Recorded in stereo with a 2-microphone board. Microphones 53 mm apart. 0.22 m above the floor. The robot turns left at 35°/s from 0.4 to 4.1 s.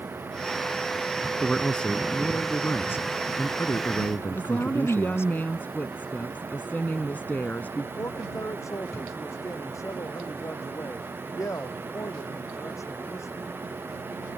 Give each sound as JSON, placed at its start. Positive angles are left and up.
{"t": 1.4, "sound": "a man speaking", "azimuth_deg": 170}
{"t": 4.3, "sound": "a woman speaking", "side_deg": 35}
{"t": 8.0, "sound": "a man speaking", "side_deg": 85}